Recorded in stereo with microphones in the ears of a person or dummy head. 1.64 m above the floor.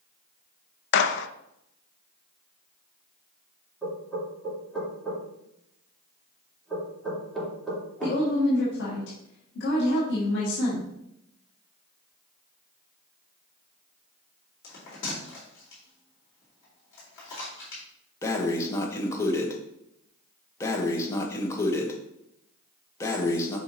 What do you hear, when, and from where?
0.9 s a gunshot: 65° left (ahead or behind), 0.5 m
3.8 s knocking: 5° left (ahead or behind), 3 m
8.0 s a woman speaking: 60° left (ahead or behind), 1.7 m
14.6 s a bell: 60° left (ahead or behind), 3 m
18.2 s breathing: 20° left (ahead or behind), 0.9 m